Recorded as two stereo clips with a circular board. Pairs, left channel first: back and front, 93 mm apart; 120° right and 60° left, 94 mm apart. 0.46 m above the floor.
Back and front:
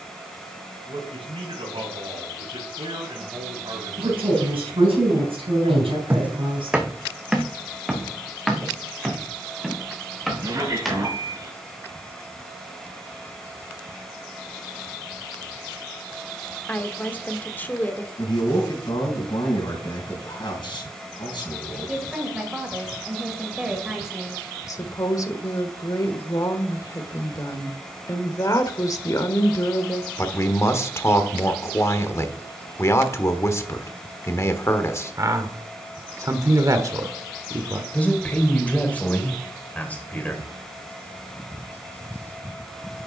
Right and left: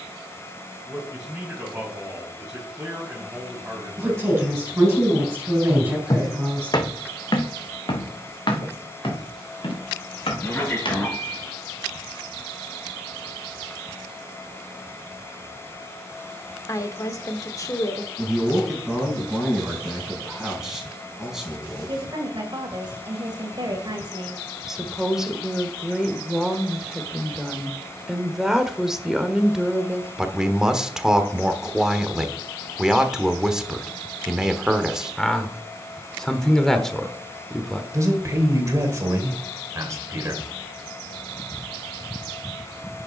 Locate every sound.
0.9 s a man speaking: 10° right, 3.5 m
4.0 s a woman speaking: straight ahead, 4 m
6.1 s footsteps: 75° right, 1.1 m; by 11.1 s 90° right, 4 m
10.4 s a man speaking: 55° right, 4.5 m
16.7 s a woman speaking: 125° right, 1.1 m
18.2 s a man speaking: 145° left, 5 m
21.9 s a woman speaking: 80° left, 2 m
24.7 s a woman speaking: 145° left, 1.2 m
30.2 s a man speaking: 140° left, 1.1 m
35.2 s a man speaking: 35° right, 1.2 m
37.9 s a man speaking: 110° left, 2.5 m